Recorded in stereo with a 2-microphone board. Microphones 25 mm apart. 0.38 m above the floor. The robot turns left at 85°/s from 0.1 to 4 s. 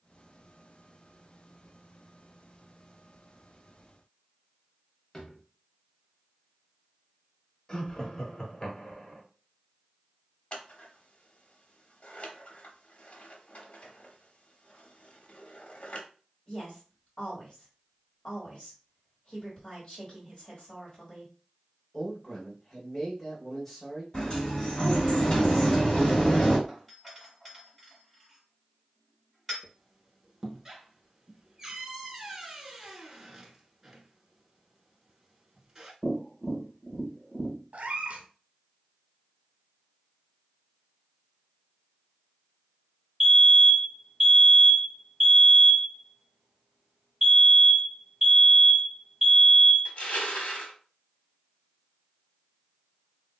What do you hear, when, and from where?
5.1 s a drawer: 25° left (ahead or behind), 0.8 m
7.7 s laughter: 25° left (ahead or behind), 1.1 m
10.5 s scissors: 55° left (ahead or behind), 0.8 m
16.5 s a woman speaking: 35° left (ahead or behind), 1.5 m
21.9 s a man speaking: 5° left (ahead or behind), 1.2 m
24.1 s a sliding door: 35° left (ahead or behind), 1.8 m
26.7 s a doorbell: 5° left (ahead or behind), 2 m
29.6 s a squeak: 15° right (ahead or behind), 1.0 m
36.0 s tapping: 15° right (ahead or behind), 1.2 m
37.7 s a cat meowing: 60° right (ahead or behind), 0.6 m
43.2 s a fire alarm: 15° right (ahead or behind), 1.9 m
49.9 s crushing: 65° left (ahead or behind), 1.1 m